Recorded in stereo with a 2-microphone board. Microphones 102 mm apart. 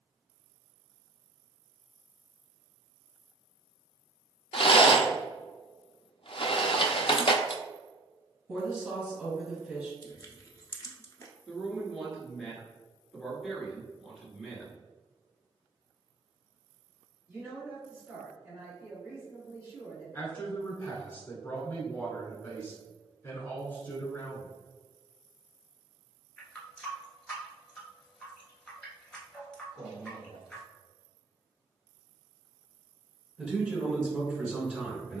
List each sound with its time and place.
4.5 s a rattle: 60° left (ahead or behind), 0.6 m
8.5 s a woman speaking: 10° right (ahead or behind), 1.5 m
10.0 s crushing: 35° left (ahead or behind), 0.7 m
11.5 s a man speaking: centre (ahead or behind), 1.4 m
17.3 s a woman speaking: 20° right (ahead or behind), 1.7 m
20.1 s a man speaking: 20° left (ahead or behind), 1.3 m
26.4 s a running tap: 10° left (ahead or behind), 1.1 m
29.7 s a man speaking: 50° right (ahead or behind), 1.6 m
33.4 s a man speaking: 10° right (ahead or behind), 1.1 m